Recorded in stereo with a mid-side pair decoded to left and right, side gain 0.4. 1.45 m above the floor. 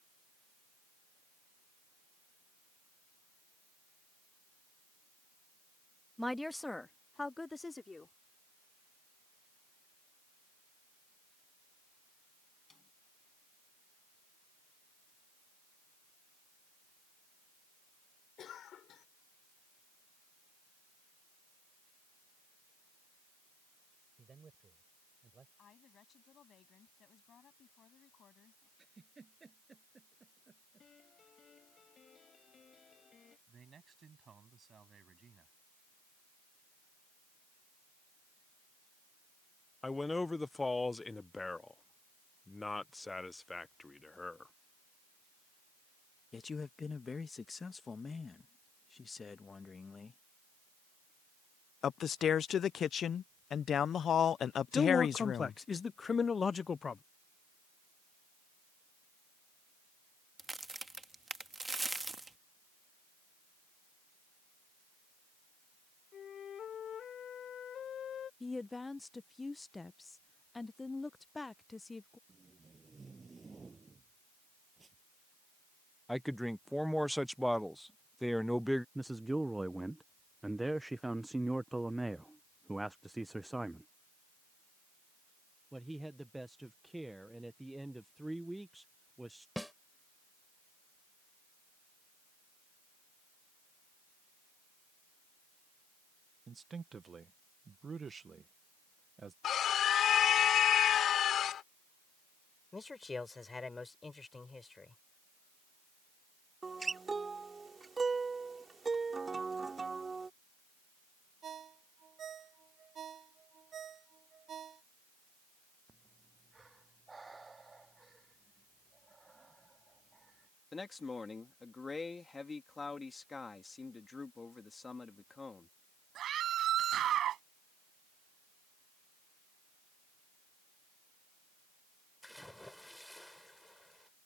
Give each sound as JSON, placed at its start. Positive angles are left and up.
{"t": 6.2, "sound": "a woman speaking", "azimuth_deg": 5}
{"t": 12.7, "sound": "a snare drum", "azimuth_deg": 40}
{"t": 18.4, "sound": "a cough", "azimuth_deg": 70}
{"t": 24.2, "sound": "a man speaking", "azimuth_deg": -40}
{"t": 25.6, "sound": "a woman speaking", "azimuth_deg": 60}
{"t": 28.8, "sound": "a giggle", "azimuth_deg": -35}
{"t": 30.8, "sound": "a piano", "azimuth_deg": 50}
{"t": 33.5, "sound": "a man speaking", "azimuth_deg": -45}
{"t": 39.8, "sound": "a man speaking", "azimuth_deg": 20}
{"t": 46.3, "sound": "a man speaking", "azimuth_deg": 35}
{"t": 51.8, "sound": "a man speaking", "azimuth_deg": 60}
{"t": 54.7, "sound": "a man speaking", "azimuth_deg": 45}
{"t": 60.4, "sound": "a crack", "azimuth_deg": -25}
{"t": 66.1, "sound": "a flute", "azimuth_deg": 65}
{"t": 68.4, "sound": "a woman speaking", "azimuth_deg": 25}
{"t": 72.3, "sound": "tape being pulled", "azimuth_deg": -30}
{"t": 76.1, "sound": "a man speaking", "azimuth_deg": 5}
{"t": 79.0, "sound": "a man speaking", "azimuth_deg": -10}
{"t": 85.7, "sound": "a man speaking", "azimuth_deg": -10}
{"t": 89.6, "sound": "a snare drum", "azimuth_deg": 5}
{"t": 96.5, "sound": "a man speaking", "azimuth_deg": -40}
{"t": 99.4, "sound": "a scream", "azimuth_deg": 70}
{"t": 102.7, "sound": "a man speaking", "azimuth_deg": 30}
{"t": 106.6, "sound": "a guitar", "azimuth_deg": -35}
{"t": 111.4, "sound": "a ringtone", "azimuth_deg": -60}
{"t": 115.9, "sound": "breathing", "azimuth_deg": -25}
{"t": 120.7, "sound": "a man speaking", "azimuth_deg": 30}
{"t": 126.2, "sound": "a scream", "azimuth_deg": -70}
{"t": 132.2, "sound": "a splash", "azimuth_deg": 10}